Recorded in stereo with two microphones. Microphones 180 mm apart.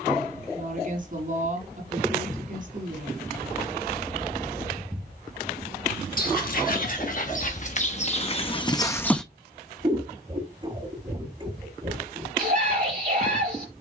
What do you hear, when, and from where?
0.5 s a woman speaking: 50° right (ahead or behind), 4.5 m
6.2 s footsteps: 55° left (ahead or behind), 2 m; by 9.2 s centre (ahead or behind), 0.6 m
9.8 s scissors: 25° right (ahead or behind), 1.1 m
12.4 s a scream: 55° right (ahead or behind), 3.5 m